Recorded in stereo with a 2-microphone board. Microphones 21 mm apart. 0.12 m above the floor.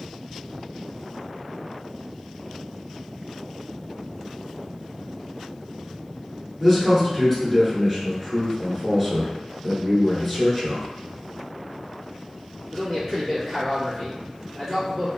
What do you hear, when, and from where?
6.6 s a man speaking: 5° right (ahead or behind), 1.3 m
12.7 s a man speaking: 25° right (ahead or behind), 1.7 m